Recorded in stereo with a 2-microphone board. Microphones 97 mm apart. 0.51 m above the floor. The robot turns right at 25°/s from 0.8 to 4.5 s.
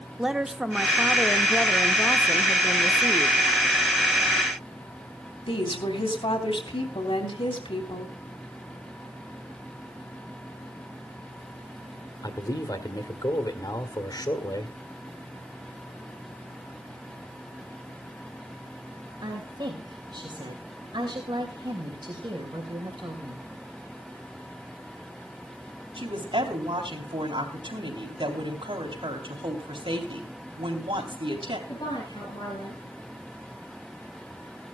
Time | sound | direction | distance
0.2 | a woman speaking | 10° right | 1.1 m
5.5 | a woman speaking | 75° left (ahead or behind) | 3.5 m
12.2 | a man speaking | 45° left (ahead or behind) | 1.5 m
19.2 | a woman speaking | 50° right (ahead or behind) | 3 m
26.0 | a woman speaking | 70° right (ahead or behind) | 3.5 m
31.7 | a woman speaking | 50° left (ahead or behind) | 8.5 m